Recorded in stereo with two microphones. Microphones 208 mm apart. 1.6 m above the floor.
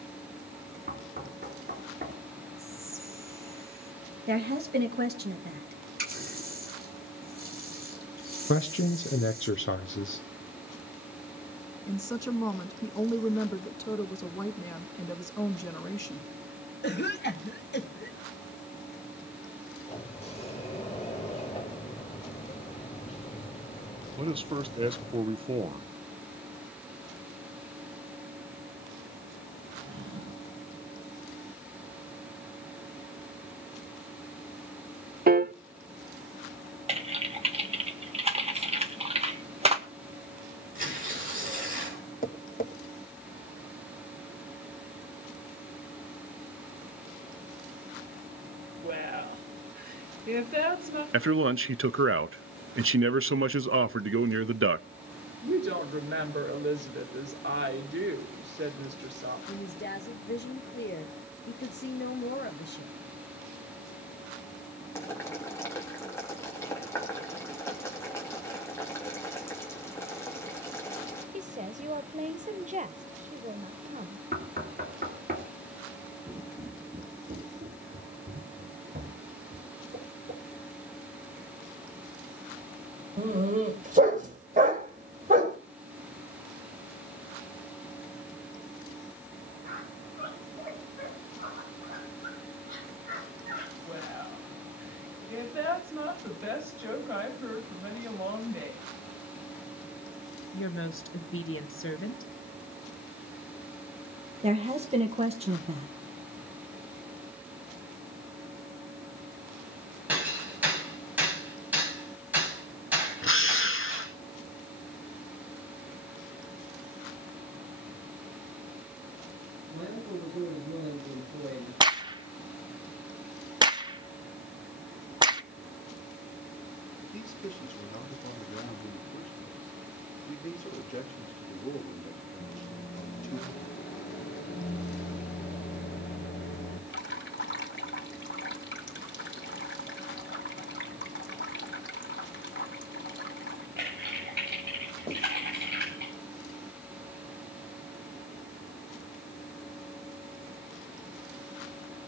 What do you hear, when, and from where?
0.9 s knocking: 45° right (ahead or behind), 4.5 m
2.6 s whispering: 15° left (ahead or behind), 2 m
4.3 s a woman speaking: 50° right (ahead or behind), 1.9 m
6.0 s a running tap: 45° right (ahead or behind), 4.5 m
8.5 s a man speaking: 80° left, 0.9 m
11.9 s a woman speaking: 15° left (ahead or behind), 1.8 m
16.8 s a cough: 55° left (ahead or behind), 1.6 m
19.9 s a sliding door: 30° left (ahead or behind), 1.6 m
24.2 s a man speaking: 25° right (ahead or behind), 0.7 m
29.7 s a drawer: 25° right (ahead or behind), 5.5 m
35.3 s a piano: 45° right (ahead or behind), 0.5 m
36.9 s typing on a keyboard: 30° right (ahead or behind), 1.6 m
40.8 s tearing paper: 45° right (ahead or behind), 9.5 m
42.2 s tapping: 45° left (ahead or behind), 1.4 m
48.8 s a woman speaking: 45° right (ahead or behind), 2 m
51.1 s a man speaking: 80° right, 0.6 m
55.4 s a woman speaking: 60° right (ahead or behind), 2.5 m
59.5 s a woman speaking: 55° left (ahead or behind), 1.3 m
65.0 s boiling: 10° left (ahead or behind), 3.5 m
71.3 s a woman speaking: 35° right (ahead or behind), 1.1 m
74.3 s knocking: 45° right (ahead or behind), 3.5 m
76.3 s footsteps: 15° right (ahead or behind), 1.8 m; by 79.7 s 60° right (ahead or behind), 4 m
79.9 s tapping: 45° right (ahead or behind), 6.5 m
83.2 s a dog barking: 40° right (ahead or behind), 2.5 m
89.6 s a squeak: 45° right (ahead or behind), 8.5 m
93.8 s a woman speaking: 10° right (ahead or behind), 8.5 m
100.5 s a woman speaking: 85° left, 1.8 m
104.4 s a woman speaking: 30° right (ahead or behind), 1.5 m
110.1 s hammering: 10° right (ahead or behind), 5 m
113.2 s a drill: 80° left, 1.1 m
119.7 s a man speaking: 55° right (ahead or behind), 8.5 m
121.8 s a crack: 20° right (ahead or behind), 0.8 m
127.0 s a man speaking: 35° left (ahead or behind), 3 m
132.4 s a microwave: 55° left (ahead or behind), 1.2 m
136.9 s dripping: 60° left (ahead or behind), 3 m
143.8 s typing on a keyboard: 50° right (ahead or behind), 9 m
145.1 s writing: 25° right (ahead or behind), 4.5 m